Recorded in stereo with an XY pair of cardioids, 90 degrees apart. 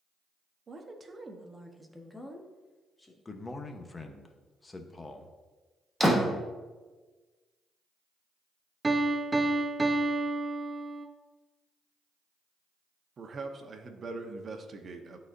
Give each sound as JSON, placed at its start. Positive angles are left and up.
{"t": 0.7, "sound": "a woman speaking", "azimuth_deg": -45, "distance_m": 1.1}
{"t": 3.2, "sound": "a man speaking", "azimuth_deg": 25, "distance_m": 0.9}
{"t": 6.0, "sound": "a door slam", "azimuth_deg": 5, "distance_m": 1.3}
{"t": 8.8, "sound": "a piano", "azimuth_deg": -20, "distance_m": 0.7}
{"t": 13.2, "sound": "a man speaking", "azimuth_deg": -45, "distance_m": 1.0}